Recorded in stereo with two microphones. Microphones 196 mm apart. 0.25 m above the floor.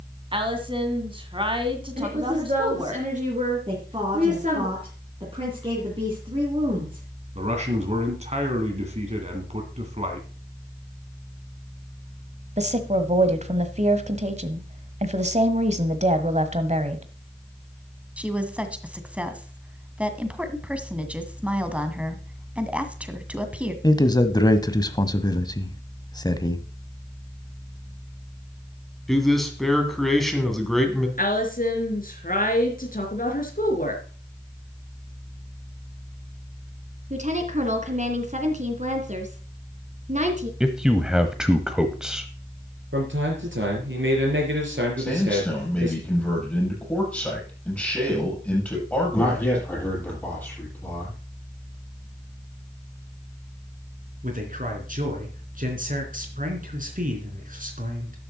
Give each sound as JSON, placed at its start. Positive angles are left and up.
{"t": 0.3, "sound": "a woman speaking", "side_deg": -25, "distance_m": 2.5}
{"t": 2.0, "sound": "a woman speaking", "side_deg": -40, "distance_m": 3.0}
{"t": 3.7, "sound": "a woman speaking", "side_deg": -25, "distance_m": 3.5}
{"t": 7.3, "sound": "a man speaking", "side_deg": -35, "distance_m": 2.5}
{"t": 12.6, "sound": "a woman speaking", "side_deg": -35, "distance_m": 1.2}
{"t": 18.2, "sound": "a woman speaking", "side_deg": -5, "distance_m": 1.7}
{"t": 23.8, "sound": "a man speaking", "side_deg": 20, "distance_m": 1.2}
{"t": 29.1, "sound": "a man speaking", "side_deg": 0, "distance_m": 2.5}
{"t": 31.2, "sound": "a woman speaking", "side_deg": 45, "distance_m": 3.5}
{"t": 37.1, "sound": "a woman speaking", "side_deg": -40, "distance_m": 2.5}
{"t": 40.6, "sound": "a man speaking", "side_deg": -5, "distance_m": 1.0}
{"t": 42.9, "sound": "a man speaking", "side_deg": -75, "distance_m": 5.5}
{"t": 45.0, "sound": "a man speaking", "side_deg": 10, "distance_m": 8.5}
{"t": 49.1, "sound": "a man speaking", "side_deg": 10, "distance_m": 8.5}
{"t": 54.2, "sound": "a man speaking", "side_deg": -45, "distance_m": 3.5}